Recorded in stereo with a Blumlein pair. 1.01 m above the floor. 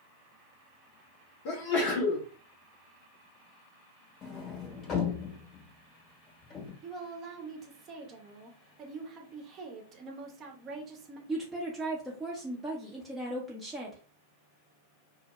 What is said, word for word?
You will allow me to say, General, that you have behaved in a most outrageous manner. You'd better drive the horse and buggy into that open shed.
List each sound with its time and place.
1.4 s a sneeze: 45° left, 0.6 m
4.2 s a sliding door: 30° left, 0.8 m
6.8 s a woman speaking: 30° right, 0.7 m
11.3 s a woman speaking: 5° right, 0.6 m